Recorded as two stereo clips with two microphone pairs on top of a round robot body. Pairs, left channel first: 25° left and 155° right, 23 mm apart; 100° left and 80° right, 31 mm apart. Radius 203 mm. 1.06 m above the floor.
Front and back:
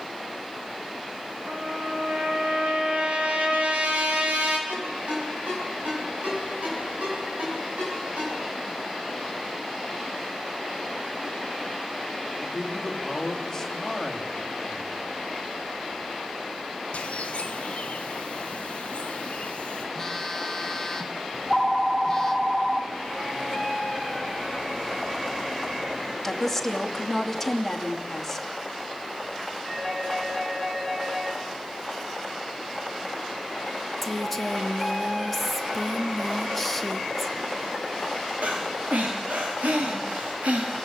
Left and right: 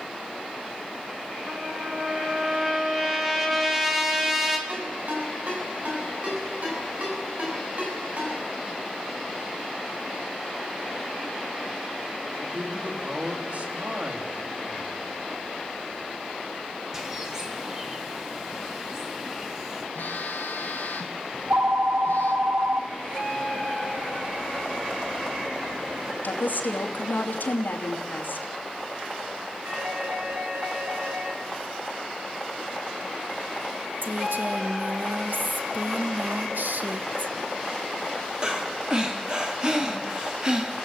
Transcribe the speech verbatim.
Douglas Steele could not attend that inquest. D J Miller, spin that shit.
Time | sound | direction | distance
1.5 | a trumpet | 160° right | 3.5 m
4.7 | a ringtone | 120° right | 7.5 m
12.4 | a man speaking | 40° right | 3.5 m
16.9 | a bird | 5° right | 1.2 m
19.9 | a phone buzzing | 110° left | 0.8 m
21.3 | a phone ringing | 75° right | 0.9 m
26.2 | a woman speaking | 105° left | 2.5 m
29.6 | a phone ringing | 100° right | 6 m
34.0 | a woman speaking | 55° right | 1.6 m
38.4 | breathing | 145° right | 2.5 m